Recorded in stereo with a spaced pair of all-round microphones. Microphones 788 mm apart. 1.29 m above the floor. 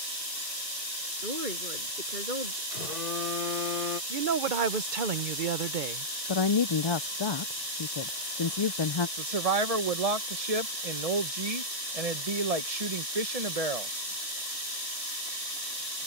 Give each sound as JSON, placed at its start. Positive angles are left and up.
{"t": 1.2, "sound": "a woman speaking", "side_deg": -85}
{"t": 2.7, "sound": "a phone buzzing", "side_deg": 55}
{"t": 4.1, "sound": "a woman speaking", "side_deg": -80}
{"t": 6.3, "sound": "a woman speaking", "side_deg": 40}
{"t": 9.2, "sound": "a woman speaking", "side_deg": -50}